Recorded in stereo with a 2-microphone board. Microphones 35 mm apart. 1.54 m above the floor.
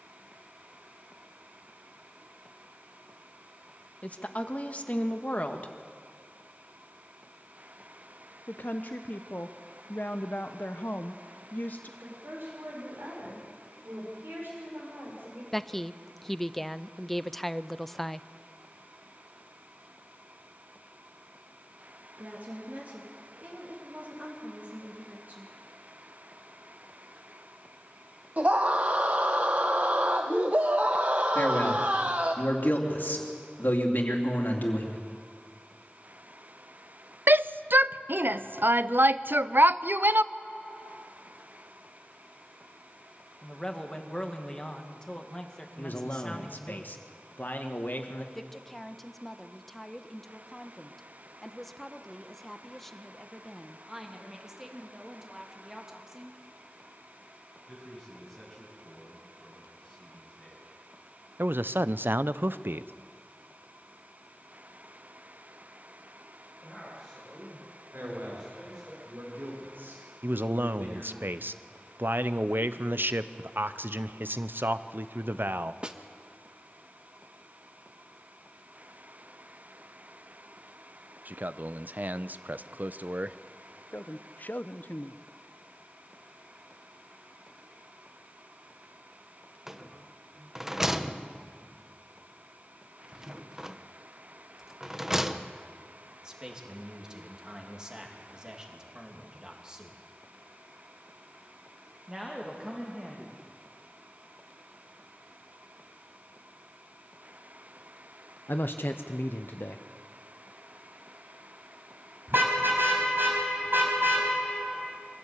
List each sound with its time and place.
4.0 s a woman speaking: 45° left (ahead or behind), 1.3 m
8.5 s a woman speaking: 55° left (ahead or behind), 0.8 m
12.0 s a woman speaking: 85° right, 6.5 m
15.5 s a woman speaking: 5° left (ahead or behind), 0.6 m
22.2 s a woman speaking: 55° right (ahead or behind), 3 m
28.4 s a scream: 45° right (ahead or behind), 0.7 m
31.4 s a man speaking: 65° left (ahead or behind), 3 m
37.3 s a shout: 65° right (ahead or behind), 0.5 m
43.4 s a man speaking: 20° left (ahead or behind), 2 m
45.8 s a man speaking: 60° left (ahead or behind), 1.7 m
48.4 s a woman speaking: 5° left (ahead or behind), 1.1 m
53.9 s a woman speaking: 10° right (ahead or behind), 2.5 m
57.7 s a man speaking: centre (ahead or behind), 9.5 m
61.4 s a man speaking: 75° right (ahead or behind), 0.5 m
66.6 s a man speaking: 10° right (ahead or behind), 6.5 m
67.9 s a man speaking: 75° right (ahead or behind), 4.5 m
70.2 s a man speaking: 75° right (ahead or behind), 0.7 m
75.8 s a snare drum: 25° right (ahead or behind), 1.0 m
81.2 s a man speaking: 50° right (ahead or behind), 0.5 m
83.9 s a man speaking: 55° left (ahead or behind), 0.7 m
89.7 s a rattle: 10° right (ahead or behind), 0.8 m
96.2 s a man speaking: 20° right (ahead or behind), 3 m
102.1 s a man speaking: 15° right (ahead or behind), 2.5 m
108.5 s a man speaking: 80° left, 0.7 m
112.3 s a car horn: 80° right, 5 m